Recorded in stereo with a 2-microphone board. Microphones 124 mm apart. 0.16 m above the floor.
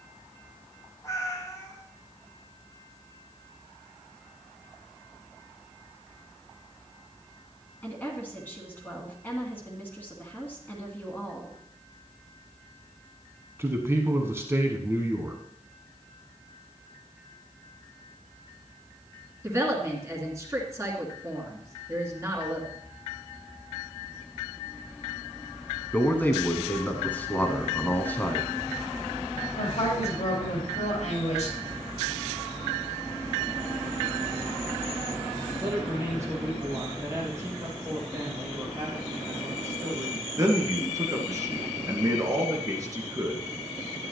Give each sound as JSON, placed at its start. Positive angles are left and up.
{"t": 1.0, "sound": "a cat meowing", "side_deg": 25, "distance_m": 1.2}
{"t": 7.8, "sound": "a woman speaking", "side_deg": 15, "distance_m": 1.8}
{"t": 13.6, "sound": "a man speaking", "side_deg": -20, "distance_m": 1.2}
{"t": 19.4, "sound": "a woman speaking", "side_deg": -25, "distance_m": 2.5}
{"t": 25.9, "sound": "a man speaking", "side_deg": 15, "distance_m": 1.0}
{"t": 29.6, "sound": "a woman speaking", "side_deg": 70, "distance_m": 5.0}
{"t": 35.6, "sound": "a man speaking", "side_deg": -25, "distance_m": 3.5}
{"t": 40.4, "sound": "a man speaking", "side_deg": -30, "distance_m": 2.5}